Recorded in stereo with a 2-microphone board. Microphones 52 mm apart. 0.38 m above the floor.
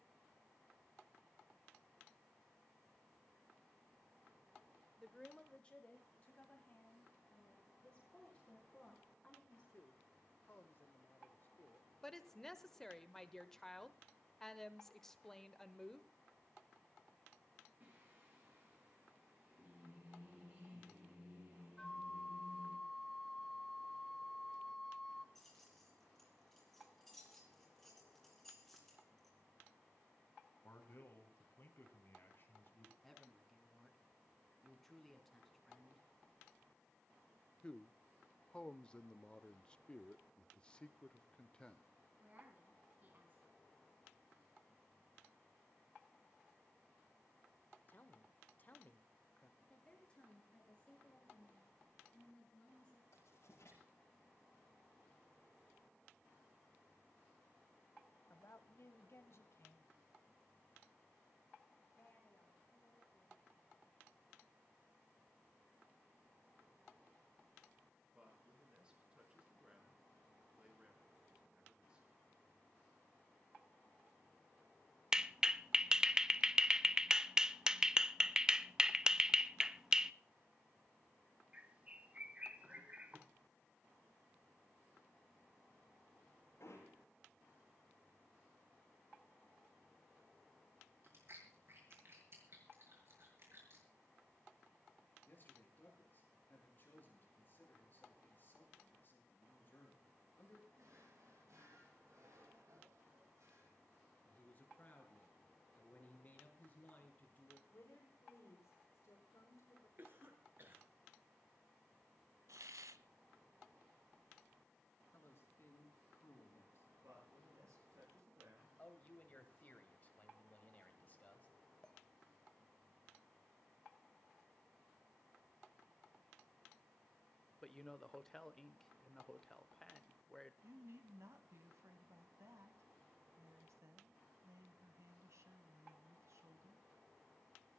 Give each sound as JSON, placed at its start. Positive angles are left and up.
{"t": 5.0, "sound": "a woman speaking", "side_deg": 0, "distance_m": 1.1}
{"t": 7.8, "sound": "a woman speaking", "side_deg": 20, "distance_m": 4.5}
{"t": 9.7, "sound": "a man speaking", "side_deg": 40, "distance_m": 1.4}
{"t": 12.0, "sound": "a woman speaking", "side_deg": 10, "distance_m": 1.3}
{"t": 17.8, "sound": "singing", "side_deg": -40, "distance_m": 8.0}
{"t": 21.8, "sound": "a flute", "side_deg": 10, "distance_m": 0.9}
{"t": 25.4, "sound": "keys jangling", "side_deg": 5, "distance_m": 7.0}
{"t": 30.6, "sound": "a man speaking", "side_deg": 45, "distance_m": 3.0}
{"t": 33.0, "sound": "a man speaking", "side_deg": 5, "distance_m": 3.5}
{"t": 37.6, "sound": "a man speaking", "side_deg": 20, "distance_m": 0.8}
{"t": 42.2, "sound": "a woman speaking", "side_deg": -40, "distance_m": 3.0}
{"t": 47.9, "sound": "a man speaking", "side_deg": 35, "distance_m": 1.3}
{"t": 49.6, "sound": "a woman speaking", "side_deg": 20, "distance_m": 8.0}
{"t": 53.1, "sound": "writing", "side_deg": 60, "distance_m": 9.5}
{"t": 58.3, "sound": "a woman speaking", "side_deg": 55, "distance_m": 1.7}
{"t": 62.0, "sound": "a woman speaking", "side_deg": 40, "distance_m": 8.5}
{"t": 68.1, "sound": "a man speaking", "side_deg": -20, "distance_m": 5.5}
{"t": 75.1, "sound": "a clap", "side_deg": -15, "distance_m": 0.6}
{"t": 81.5, "sound": "a bird", "side_deg": -25, "distance_m": 1.4}
{"t": 86.6, "sound": "hammering", "side_deg": 60, "distance_m": 8.5}
{"t": 91.0, "sound": "chewing", "side_deg": -50, "distance_m": 6.5}
{"t": 95.3, "sound": "a man speaking", "side_deg": 40, "distance_m": 7.5}
{"t": 100.8, "sound": "a drawer", "side_deg": -75, "distance_m": 5.5}
{"t": 104.2, "sound": "a man speaking", "side_deg": 35, "distance_m": 5.5}
{"t": 107.7, "sound": "a woman speaking", "side_deg": 70, "distance_m": 5.0}
{"t": 110.0, "sound": "a cough", "side_deg": -45, "distance_m": 5.0}
{"t": 112.5, "sound": "a hiss", "side_deg": -80, "distance_m": 0.7}
{"t": 115.1, "sound": "a man speaking", "side_deg": 55, "distance_m": 4.5}
{"t": 117.0, "sound": "a man speaking", "side_deg": -80, "distance_m": 8.0}
{"t": 118.8, "sound": "a man speaking", "side_deg": 30, "distance_m": 2.0}
{"t": 121.8, "sound": "a clink", "side_deg": 15, "distance_m": 1.1}
{"t": 127.6, "sound": "a man speaking", "side_deg": 10, "distance_m": 0.8}
{"t": 130.6, "sound": "a woman speaking", "side_deg": -65, "distance_m": 2.0}